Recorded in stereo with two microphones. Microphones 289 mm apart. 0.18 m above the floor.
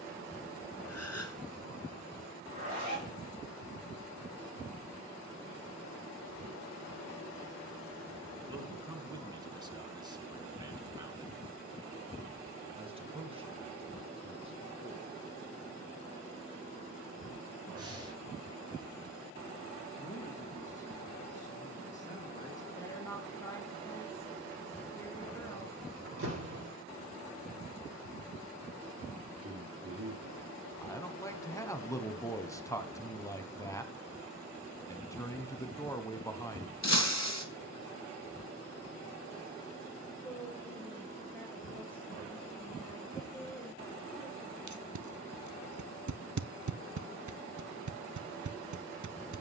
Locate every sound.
0.9 s a gasp: 60° left (ahead or behind), 1.2 m
2.4 s a zipper: 30° right (ahead or behind), 6 m
8.5 s a man speaking: 15° right (ahead or behind), 1.7 m
12.8 s a man speaking: 20° right (ahead or behind), 1.8 m
17.8 s breathing: 15° right (ahead or behind), 8.5 m
20.0 s a man speaking: 25° left (ahead or behind), 1.9 m
22.8 s a woman speaking: 10° left (ahead or behind), 3 m
26.1 s a door slam: 45° right (ahead or behind), 5.5 m
29.1 s a man speaking: 55° right (ahead or behind), 4.5 m
30.8 s a man speaking: 10° left (ahead or behind), 1.2 m
36.8 s breaking glass: 65° left (ahead or behind), 1.3 m
40.2 s a woman speaking: 5° left (ahead or behind), 6 m
44.7 s tape being pulled: 80° right, 0.6 m